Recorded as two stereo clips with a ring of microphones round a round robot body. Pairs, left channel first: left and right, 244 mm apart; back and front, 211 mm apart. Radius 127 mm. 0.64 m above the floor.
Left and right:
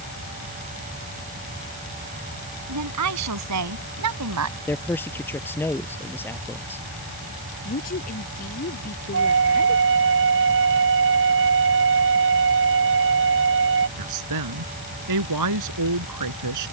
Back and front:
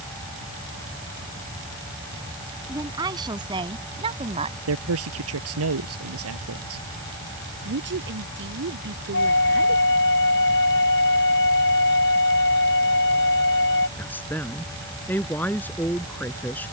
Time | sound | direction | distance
2.7 | a woman speaking | 75° right | ?
4.7 | a man speaking | 10° left | ?
7.7 | a woman speaking | 35° left | ?
9.1 | a flute | 130° right | ?
14.0 | a woman speaking | 95° right | ?